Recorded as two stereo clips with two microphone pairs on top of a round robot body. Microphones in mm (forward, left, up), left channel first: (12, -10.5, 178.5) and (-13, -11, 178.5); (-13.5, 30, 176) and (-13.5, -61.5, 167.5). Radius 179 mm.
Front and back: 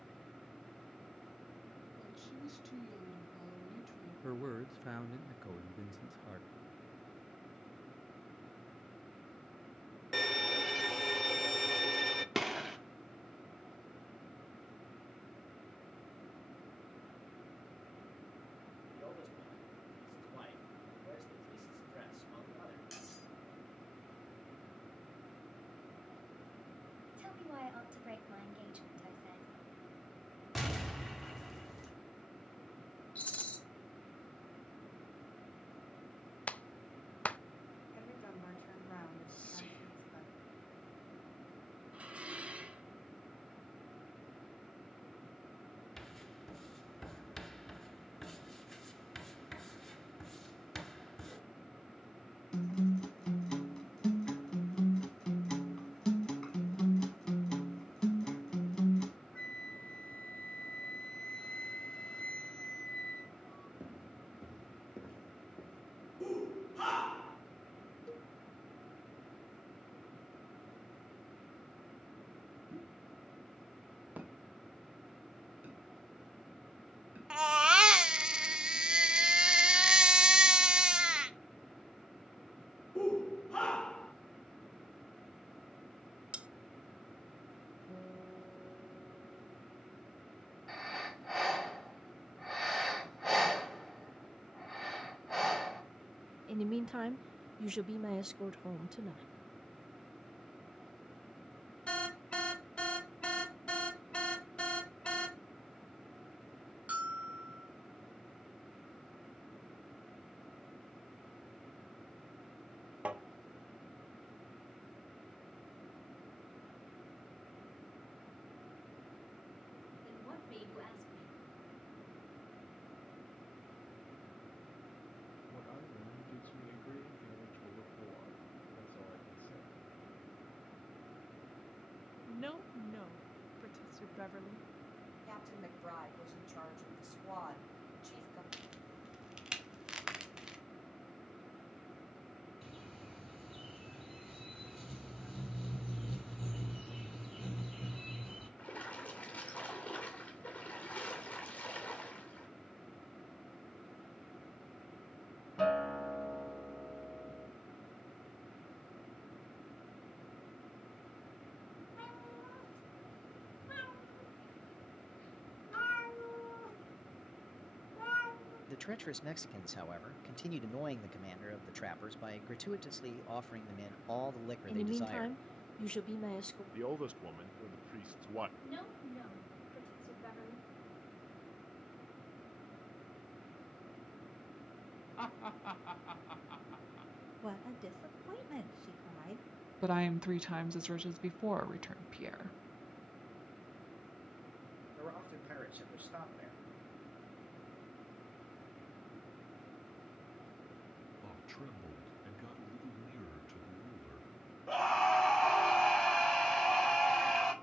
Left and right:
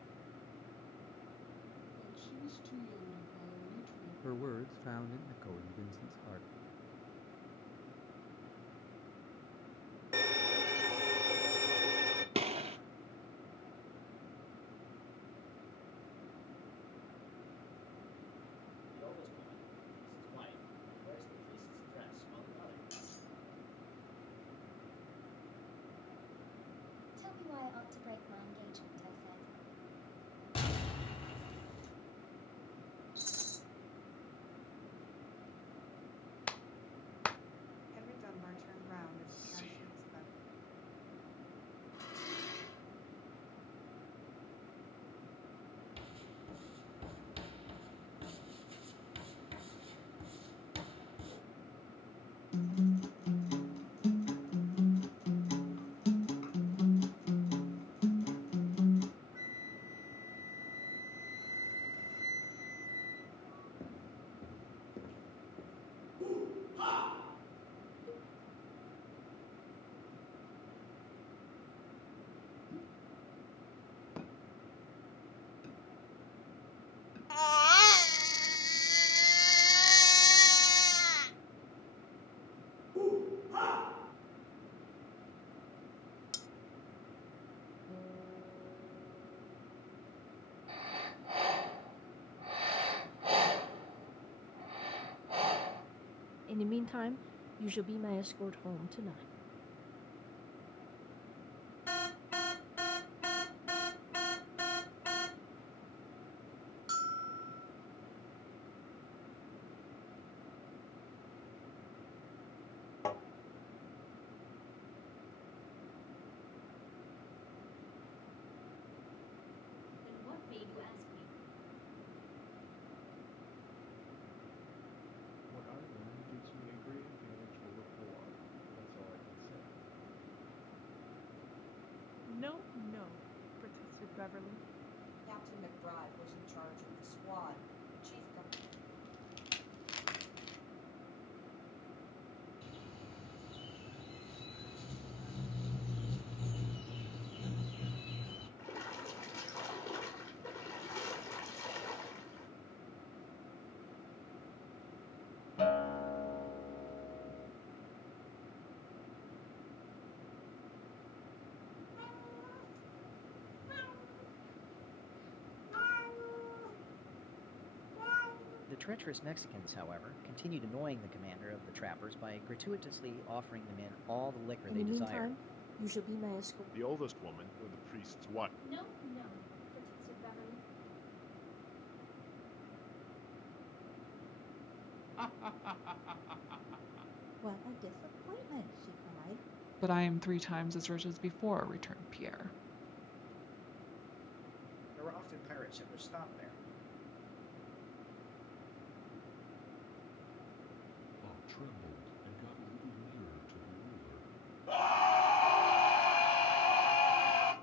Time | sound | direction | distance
2.0 | a woman speaking | 100° left | 1.7 m
4.2 | a man speaking | 115° left | 0.6 m
10.1 | a violin | 80° right | 1.2 m
12.3 | a gunshot | 90° right | 0.6 m
18.9 | a man speaking | 95° left | 4.5 m
22.9 | cutlery clinking | 100° left | 1.7 m
27.2 | a woman speaking | 130° right | 1.9 m
30.6 | an explosion | 95° left | 3 m
33.1 | a rattle | 25° right | 1.5 m
36.5 | a clap | 10° left | 0.6 m
37.9 | a woman speaking | 5° left | 1.9 m
39.3 | whispering | 15° left | 1.4 m
41.9 | dishes clattering | 150° left | 1.3 m
46.0 | writing | 75° right | 2.5 m
52.5 | a guitar | 75° left | 0.9 m
59.4 | a flute | 40° right | 1.7 m
63.8 | footsteps | 150° left | 1.3 m
66.2 | a shout | 70° right | 1.9 m
68.1 | a cowbell | 30° left | 0.8 m
72.7 | a pop | 170° left | 2.5 m
77.3 | a baby crying | 135° left | 0.9 m
83.0 | a shout | 45° right | 0.8 m
86.3 | cutlery clinking | 150° left | 0.5 m
87.9 | a guitar | 50° left | 4 m
90.7 | breathing | 80° right | 2 m
96.5 | a woman speaking | 135° right | 0.5 m
101.9 | an alarm | 25° left | 2 m
106.9 | a bell | 135° right | 0.6 m
113.0 | tapping | 150° left | 0.9 m
120.0 | a woman speaking | 80° left | 3.5 m
125.5 | a man speaking | 20° left | 1.0 m
132.3 | a woman speaking | 110° right | 0.8 m
135.3 | a woman speaking | 100° left | 4.5 m
138.5 | a crack | 125° left | 1.6 m
142.6 | a bird | 100° left | 5.5 m
148.6 | a splash | 30° left | 3 m
155.6 | a guitar | 85° left | 2.5 m
161.9 | a cat meowing | 40° left | 3.5 m
168.7 | a man speaking | 45° right | 0.5 m
174.7 | a woman speaking | 45° right | 0.9 m
176.7 | a man speaking | 175° right | 0.5 m
178.6 | a woman speaking | 55° left | 4.5 m
185.2 | laughter | 20° right | 1.2 m
187.4 | a woman speaking | 110° right | 0.9 m
189.8 | a woman speaking | 165° right | 0.9 m
195.0 | a man speaking | straight behind | 2.5 m
201.2 | a man speaking | 95° left | 1.1 m
204.7 | a scream | 80° left | 5 m